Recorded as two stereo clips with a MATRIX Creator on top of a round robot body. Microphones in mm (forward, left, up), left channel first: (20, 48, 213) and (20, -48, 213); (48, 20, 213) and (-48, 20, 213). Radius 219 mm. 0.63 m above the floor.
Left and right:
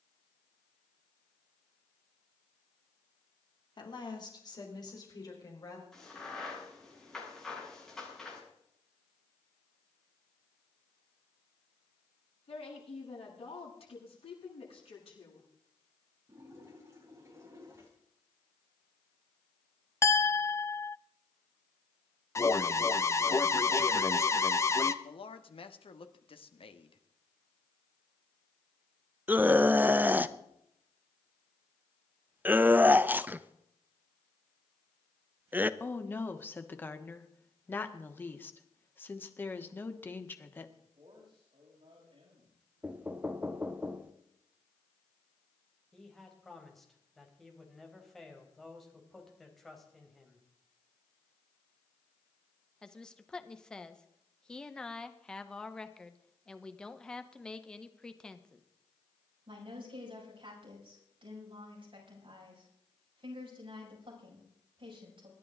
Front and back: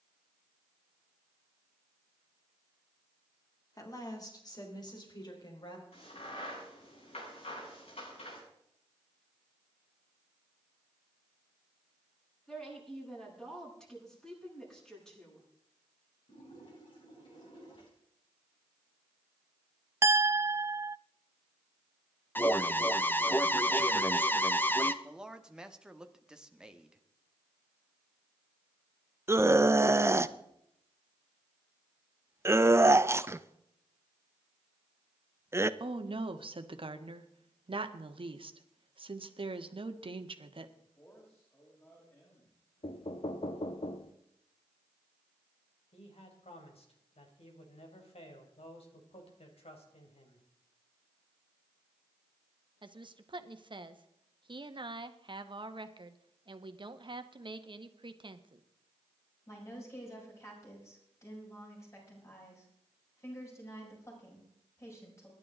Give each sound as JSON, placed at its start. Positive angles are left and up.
{"t": 3.8, "sound": "a woman speaking", "azimuth_deg": 55, "distance_m": 3.0}
{"t": 5.9, "sound": "a crack", "azimuth_deg": 5, "distance_m": 7.5}
{"t": 12.5, "sound": "a woman speaking", "azimuth_deg": 85, "distance_m": 10.0}
{"t": 16.3, "sound": "a splash", "azimuth_deg": -30, "distance_m": 4.5}
{"t": 20.0, "sound": "a clink", "azimuth_deg": 135, "distance_m": 0.5}
{"t": 22.4, "sound": "an alarm", "azimuth_deg": 55, "distance_m": 1.3}
{"t": 25.0, "sound": "a man speaking", "azimuth_deg": 100, "distance_m": 1.7}
{"t": 29.3, "sound": "a scream", "azimuth_deg": -145, "distance_m": 1.1}
{"t": 35.8, "sound": "a woman speaking", "azimuth_deg": 160, "distance_m": 1.7}
{"t": 40.8, "sound": "a man speaking", "azimuth_deg": -60, "distance_m": 7.5}
{"t": 42.8, "sound": "knocking", "azimuth_deg": -15, "distance_m": 1.3}
{"t": 45.9, "sound": "a man speaking", "azimuth_deg": 0, "distance_m": 3.5}
{"t": 52.8, "sound": "a woman speaking", "azimuth_deg": 170, "distance_m": 1.6}
{"t": 59.5, "sound": "a woman speaking", "azimuth_deg": -60, "distance_m": 6.5}